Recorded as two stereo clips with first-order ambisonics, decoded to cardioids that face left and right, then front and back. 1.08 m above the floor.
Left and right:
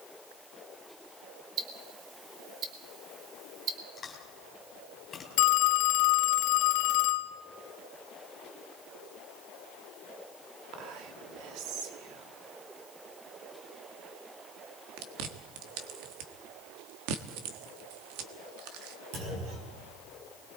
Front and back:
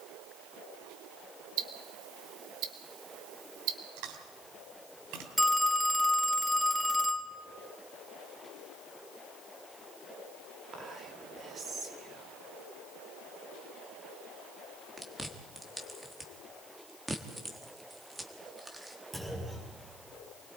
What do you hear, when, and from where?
1.6 s ticking: 145° right, 1.5 m
4.0 s chewing: 160° left, 3.5 m
5.4 s a phone ringing: 85° left, 1.1 m
10.7 s whispering: 110° right, 1.8 m
15.0 s chewing: 95° right, 1.6 m
19.1 s a clunk: 105° right, 5.5 m